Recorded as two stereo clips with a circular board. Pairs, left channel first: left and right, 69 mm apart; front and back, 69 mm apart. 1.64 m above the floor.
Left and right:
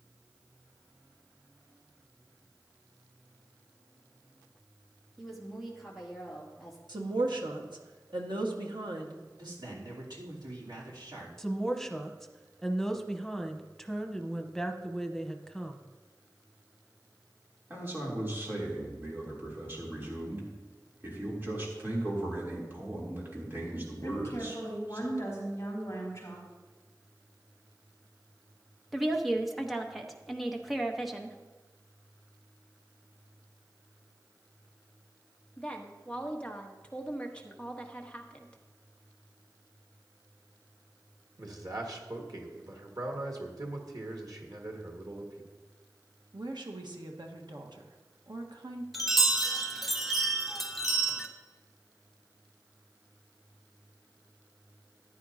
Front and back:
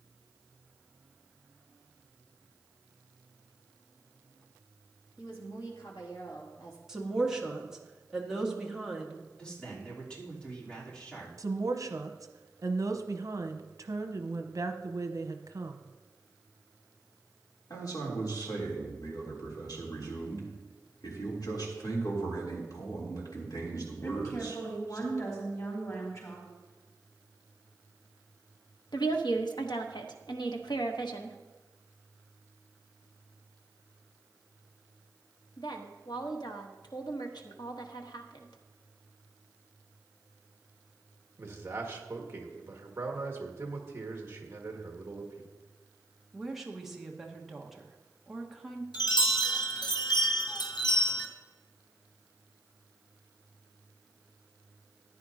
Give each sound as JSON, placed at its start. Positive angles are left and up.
{"t": 5.2, "sound": "a woman speaking", "azimuth_deg": 0, "distance_m": 2.5}
{"t": 6.9, "sound": "a woman speaking", "azimuth_deg": -100, "distance_m": 1.6}
{"t": 9.4, "sound": "a man speaking", "azimuth_deg": -75, "distance_m": 3.5}
{"t": 11.4, "sound": "a woman speaking", "azimuth_deg": 175, "distance_m": 0.9}
{"t": 17.7, "sound": "a man speaking", "azimuth_deg": -30, "distance_m": 3.0}
{"t": 24.0, "sound": "a woman speaking", "azimuth_deg": 40, "distance_m": 3.5}
{"t": 28.9, "sound": "a woman speaking", "azimuth_deg": 0, "distance_m": 1.0}
{"t": 35.6, "sound": "a woman speaking", "azimuth_deg": 15, "distance_m": 1.2}
{"t": 41.4, "sound": "a man speaking", "azimuth_deg": -125, "distance_m": 1.7}
{"t": 46.3, "sound": "a woman speaking", "azimuth_deg": -95, "distance_m": 1.4}
{"t": 48.9, "sound": "a chime", "azimuth_deg": 0, "distance_m": 1.0}